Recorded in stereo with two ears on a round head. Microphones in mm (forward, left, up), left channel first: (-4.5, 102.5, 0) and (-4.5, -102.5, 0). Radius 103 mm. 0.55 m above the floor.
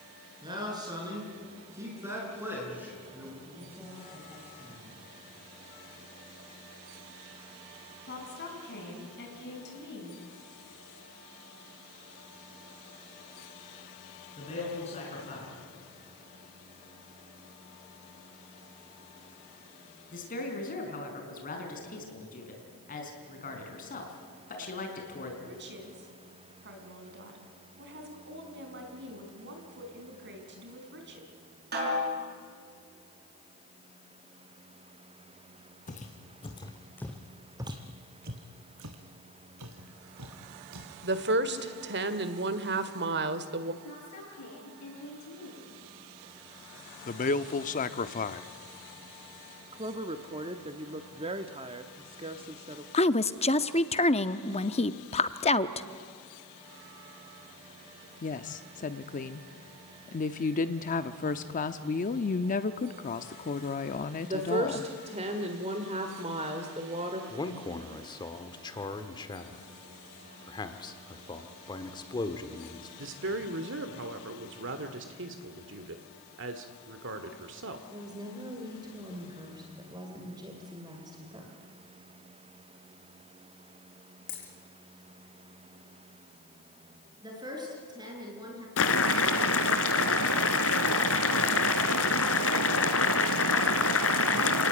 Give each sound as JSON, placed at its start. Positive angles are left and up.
{"t": 0.4, "sound": "a man speaking", "side_deg": -20, "distance_m": 7.5}
{"t": 3.4, "sound": "a man speaking", "side_deg": -10, "distance_m": 5.5}
{"t": 8.1, "sound": "a woman speaking", "side_deg": 45, "distance_m": 6.0}
{"t": 14.4, "sound": "a man speaking", "side_deg": 30, "distance_m": 6.5}
{"t": 20.1, "sound": "a woman speaking", "side_deg": 35, "distance_m": 4.5}
{"t": 25.4, "sound": "a woman speaking", "side_deg": -50, "distance_m": 4.5}
{"t": 31.7, "sound": "a snare drum", "side_deg": -45, "distance_m": 6.5}
{"t": 35.9, "sound": "footsteps", "side_deg": 35, "distance_m": 3.0}
{"t": 41.0, "sound": "a woman speaking", "side_deg": -45, "distance_m": 1.6}
{"t": 43.8, "sound": "a woman speaking", "side_deg": 80, "distance_m": 9.5}
{"t": 47.1, "sound": "a man speaking", "side_deg": 35, "distance_m": 0.8}
{"t": 49.7, "sound": "a woman speaking", "side_deg": -25, "distance_m": 1.0}
{"t": 52.9, "sound": "a woman speaking", "side_deg": 25, "distance_m": 0.6}
{"t": 58.2, "sound": "a woman speaking", "side_deg": 35, "distance_m": 0.8}
{"t": 64.3, "sound": "a woman speaking", "side_deg": -25, "distance_m": 1.8}
{"t": 67.3, "sound": "a man speaking", "side_deg": 20, "distance_m": 1.4}
{"t": 73.0, "sound": "a woman speaking", "side_deg": -55, "distance_m": 1.7}
{"t": 77.9, "sound": "a woman speaking", "side_deg": -20, "distance_m": 3.0}
{"t": 84.3, "sound": "a dropped coin", "side_deg": 35, "distance_m": 5.0}
{"t": 87.2, "sound": "a woman speaking", "side_deg": -20, "distance_m": 7.0}
{"t": 88.8, "sound": "boiling", "side_deg": 60, "distance_m": 1.3}